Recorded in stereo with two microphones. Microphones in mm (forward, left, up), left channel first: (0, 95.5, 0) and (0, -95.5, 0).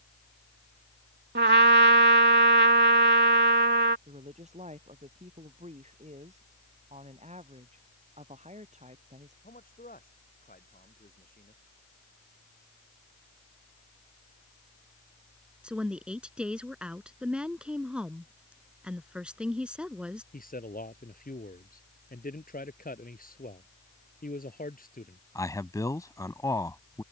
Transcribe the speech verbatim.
The religious life of the people of Brief is, on an average, of a higher type than is... How much for us? Cried Tom to his machinist. So when the eight days were out, the man came home, and the first thing he said was... He said a lot in a few words, and didn't try to cut any swell. He was a hard student. I have built on all...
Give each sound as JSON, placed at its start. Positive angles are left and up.
{"t": 1.4, "sound": "a trumpet", "side_deg": -70}
{"t": 4.1, "sound": "a woman speaking", "side_deg": -40}
{"t": 9.4, "sound": "a man speaking", "side_deg": 50}
{"t": 15.6, "sound": "a woman speaking", "side_deg": -5}
{"t": 20.3, "sound": "a man speaking", "side_deg": 50}
{"t": 25.4, "sound": "a man speaking", "side_deg": 20}